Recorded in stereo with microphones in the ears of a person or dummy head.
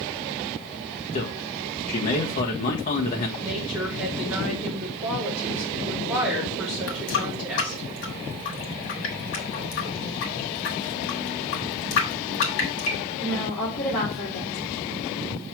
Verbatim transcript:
Still, she may have thought it might fall into the hand. Nature had denied him the qualities required for such a contest. No, I'll put it on for a bit.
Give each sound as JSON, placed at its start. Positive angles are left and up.
{"t": 1.1, "sound": "a man speaking", "side_deg": 40, "distance_m": 1.4}
{"t": 3.4, "sound": "a woman speaking", "side_deg": -10, "distance_m": 3.0}
{"t": 6.9, "sound": "a running tap", "side_deg": 60, "distance_m": 1.9}
{"t": 13.2, "sound": "a woman speaking", "side_deg": 10, "distance_m": 3.5}